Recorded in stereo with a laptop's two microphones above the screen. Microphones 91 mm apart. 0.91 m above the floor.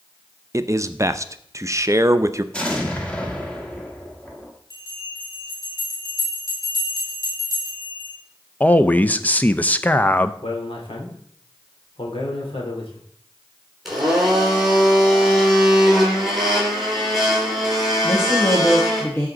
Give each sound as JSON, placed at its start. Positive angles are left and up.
{"t": 0.5, "sound": "a man speaking", "side_deg": -35, "distance_m": 0.6}
{"t": 2.5, "sound": "an explosion", "side_deg": 15, "distance_m": 1.0}
{"t": 4.7, "sound": "a bell", "side_deg": 40, "distance_m": 4.0}
{"t": 8.6, "sound": "a man speaking", "side_deg": 15, "distance_m": 0.5}
{"t": 10.4, "sound": "a man speaking", "side_deg": 70, "distance_m": 3.0}
{"t": 13.8, "sound": "a blender", "side_deg": -5, "distance_m": 3.5}
{"t": 18.0, "sound": "a woman speaking", "side_deg": 25, "distance_m": 1.2}